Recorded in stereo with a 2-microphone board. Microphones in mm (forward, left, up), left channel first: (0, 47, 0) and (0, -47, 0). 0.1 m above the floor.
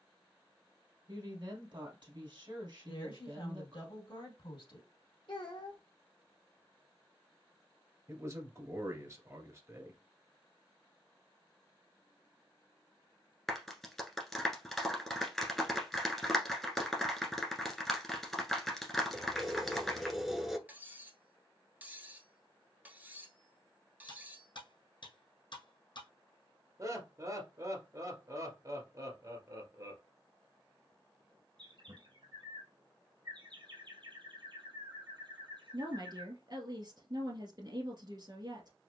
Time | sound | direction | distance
1.1 | a woman speaking | 50° right (ahead or behind) | 2 m
2.9 | a woman speaking | 65° left (ahead or behind) | 3 m
5.3 | a child speaking | 65° left (ahead or behind) | 1.9 m
8.1 | a man speaking | 30° right (ahead or behind) | 1.5 m
13.5 | a clap | 5° left (ahead or behind) | 1.2 m
19.1 | keys jangling | centre (ahead or behind) | 0.8 m
20.7 | cutlery clinking | 20° right (ahead or behind) | 1.1 m
24.1 | cutlery clinking | 65° left (ahead or behind) | 3 m
26.8 | laughter | 40° right (ahead or behind) | 1.8 m
31.6 | a bird | 60° right (ahead or behind) | 1.6 m
35.7 | a woman speaking | 50° right (ahead or behind) | 1.7 m